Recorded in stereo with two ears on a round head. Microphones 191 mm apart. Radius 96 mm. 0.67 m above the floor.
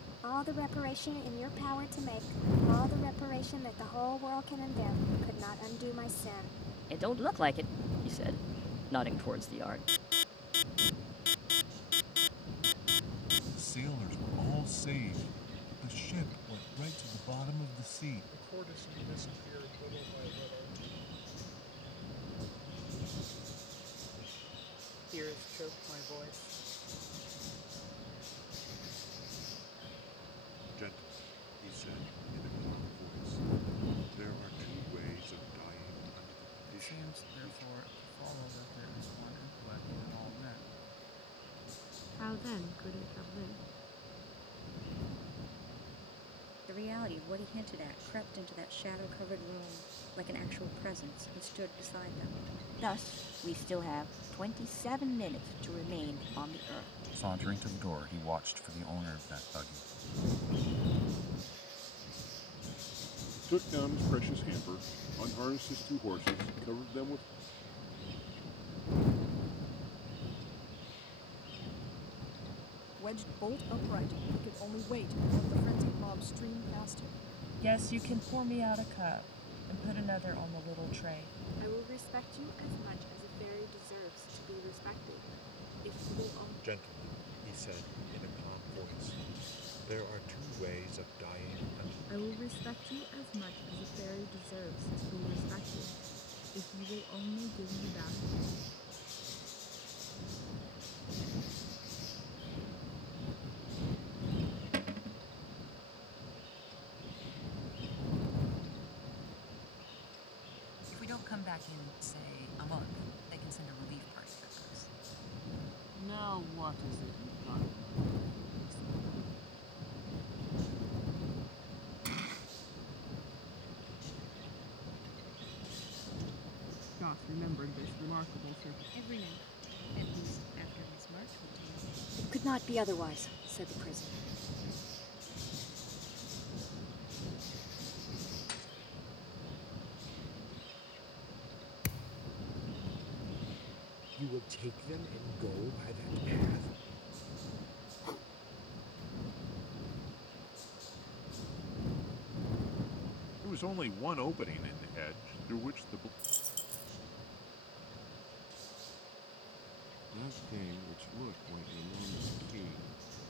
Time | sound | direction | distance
0.2 | a woman speaking | 20° left (ahead or behind) | ?
6.9 | a man speaking | centre (ahead or behind) | ?
9.9 | an alarm | 45° left (ahead or behind) | ?
13.5 | a man speaking | 40° left (ahead or behind) | ?
18.3 | a man speaking | 50° right (ahead or behind) | ?
25.1 | a man speaking | 10° right (ahead or behind) | ?
30.8 | a man speaking | 50° right (ahead or behind) | ?
36.7 | a man speaking | 60° left (ahead or behind) | ?
42.2 | a woman speaking | 10° left (ahead or behind) | ?
46.7 | a woman speaking | 40° right (ahead or behind) | ?
52.8 | a woman speaking | 5° left (ahead or behind) | ?
57.1 | a man speaking | 10° right (ahead or behind) | ?
63.4 | a man speaking | 20° left (ahead or behind) | ?
66.3 | a cupboard door | 50° left (ahead or behind) | ?
73.0 | a woman speaking | 25° left (ahead or behind) | ?
77.6 | a woman speaking | 35° right (ahead or behind) | ?
81.6 | a woman speaking | 60° right (ahead or behind) | ?
86.6 | a man speaking | 40° right (ahead or behind) | ?
92.1 | a woman speaking | 10° left (ahead or behind) | ?
104.7 | a cupboard door | 40° right (ahead or behind) | ?
110.9 | a woman speaking | 75° left (ahead or behind) | ?
116.0 | a woman speaking | 20° right (ahead or behind) | ?
122.0 | a gunshot | 50° right (ahead or behind) | ?
127.0 | a woman speaking | 50° right (ahead or behind) | ?
128.9 | a woman speaking | 80° left | ?
132.2 | a woman speaking | 5° left (ahead or behind) | ?
138.5 | a thud | 45° left (ahead or behind) | ?
141.8 | a thud | 35° left (ahead or behind) | ?
144.2 | a man speaking | 40° right (ahead or behind) | ?
148.0 | a whoosh | 20° left (ahead or behind) | ?
153.4 | a man speaking | 10° left (ahead or behind) | ?
156.2 | a dropped coin | 25° right (ahead or behind) | ?
160.1 | a man speaking | 40° right (ahead or behind) | ?